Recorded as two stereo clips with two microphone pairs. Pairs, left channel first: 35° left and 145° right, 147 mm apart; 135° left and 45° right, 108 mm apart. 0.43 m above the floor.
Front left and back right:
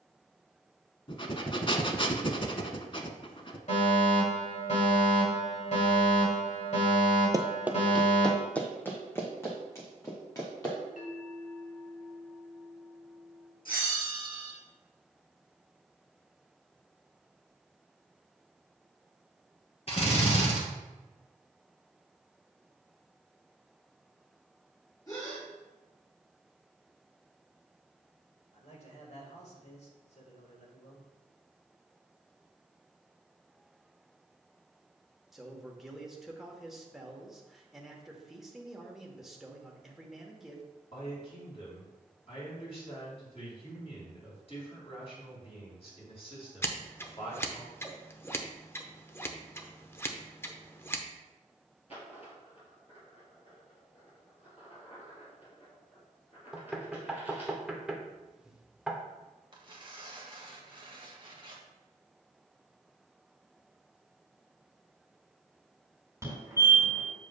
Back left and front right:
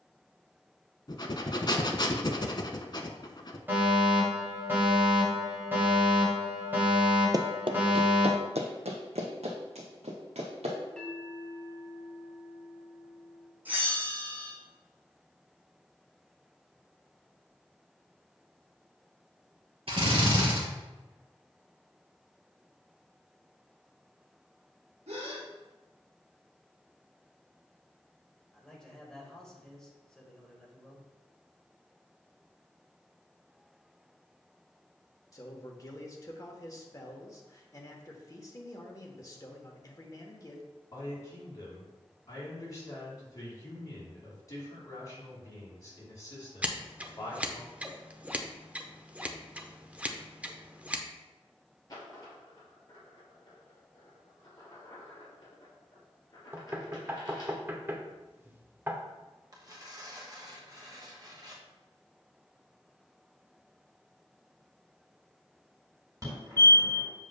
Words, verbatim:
I'd like to have that house of his, said another Nephilo. So Virgilius took off his spells, and after feasting the army and bestowing on every man a gift, by a kingdom, I understand the union of different rational beings in a system by conflict.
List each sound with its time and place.
1.1 s breathing: 85° left, 0.7 m
3.7 s a fire alarm: 20° left, 3 m
7.3 s running footsteps: 85° right, 0.6 m; by 10.8 s 30° right, 3 m
11.0 s a bell: 50° left, 2.0 m
13.7 s a bell: 30° left, 3 m
19.9 s a drill: 10° right, 3.5 m
25.1 s a gasp: 30° right, 3 m
28.5 s a man speaking: 50° left, 1.8 m
35.3 s a man speaking: 130° left, 1.1 m
40.9 s a man speaking: 80° left, 3.5 m
46.6 s scissors: 5° right, 0.7 m
51.9 s a dropped coin: 80° left, 2.5 m
56.5 s knocking: 60° right, 0.8 m
59.5 s tearing paper: 95° right, 1.3 m
66.2 s a fire alarm: 80° right, 2.5 m